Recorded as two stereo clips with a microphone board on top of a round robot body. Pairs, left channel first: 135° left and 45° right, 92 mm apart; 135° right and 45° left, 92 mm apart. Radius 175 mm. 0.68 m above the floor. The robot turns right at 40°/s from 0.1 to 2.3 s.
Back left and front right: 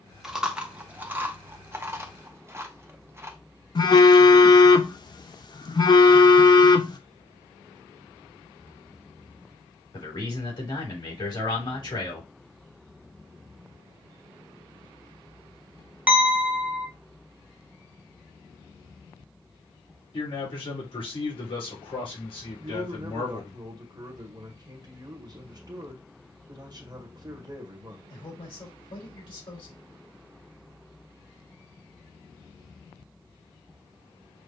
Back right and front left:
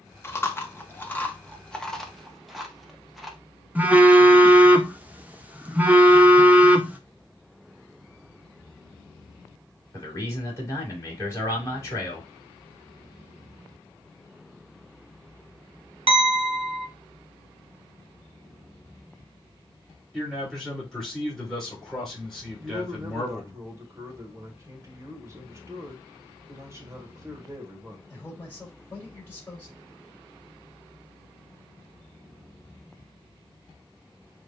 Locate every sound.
0.2 s chewing: 125° right, 1.1 m; by 3.4 s 45° right, 1.1 m
3.8 s a phone buzzing: 115° left, 0.8 m
9.9 s a man speaking: 165° left, 3.5 m
16.1 s a clink: 30° left, 0.7 m
20.1 s a man speaking: 145° left, 3.5 m
22.6 s a man speaking: 10° right, 1.5 m
28.1 s a man speaking: 160° left, 3.5 m